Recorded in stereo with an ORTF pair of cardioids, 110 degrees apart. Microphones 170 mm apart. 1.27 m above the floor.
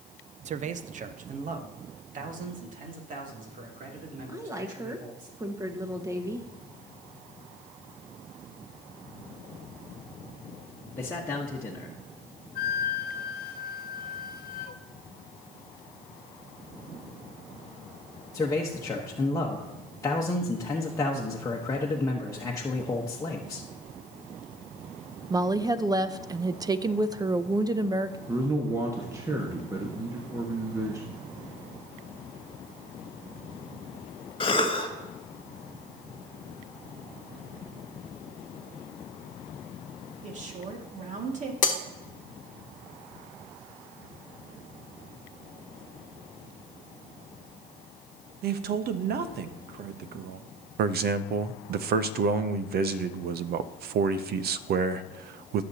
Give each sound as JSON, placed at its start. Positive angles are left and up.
{"t": 0.5, "sound": "a man speaking", "azimuth_deg": -45, "distance_m": 0.6}
{"t": 4.3, "sound": "a woman speaking", "azimuth_deg": -20, "distance_m": 1.5}
{"t": 11.0, "sound": "a man speaking", "azimuth_deg": 15, "distance_m": 1.4}
{"t": 12.6, "sound": "a flute", "azimuth_deg": 60, "distance_m": 0.8}
{"t": 18.3, "sound": "a man speaking", "azimuth_deg": 20, "distance_m": 1.1}
{"t": 25.3, "sound": "a woman speaking", "azimuth_deg": -25, "distance_m": 0.6}
{"t": 28.3, "sound": "a man speaking", "azimuth_deg": -20, "distance_m": 1.4}
{"t": 34.4, "sound": "a cough", "azimuth_deg": 30, "distance_m": 1.8}
{"t": 40.2, "sound": "a woman speaking", "azimuth_deg": -45, "distance_m": 2.0}
{"t": 41.6, "sound": "breaking glass", "azimuth_deg": 50, "distance_m": 1.1}
{"t": 48.4, "sound": "a man speaking", "azimuth_deg": -70, "distance_m": 1.0}
{"t": 50.8, "sound": "a man speaking", "azimuth_deg": -70, "distance_m": 0.6}